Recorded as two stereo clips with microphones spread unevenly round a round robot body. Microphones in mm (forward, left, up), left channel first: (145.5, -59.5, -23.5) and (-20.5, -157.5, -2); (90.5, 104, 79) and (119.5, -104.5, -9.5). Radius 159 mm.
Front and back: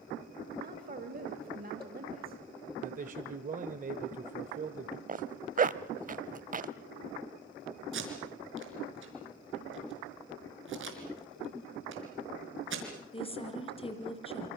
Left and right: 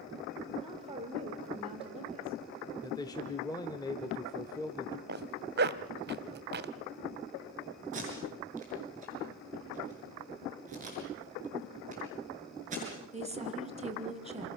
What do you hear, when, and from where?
0.6 s a woman speaking: 115° right, 2 m
2.8 s a man speaking: 165° right, 1.1 m
5.1 s a zipper: 100° right, 1.0 m
7.9 s tape being pulled: 135° right, 5.5 m
13.1 s a woman speaking: 30° right, 4 m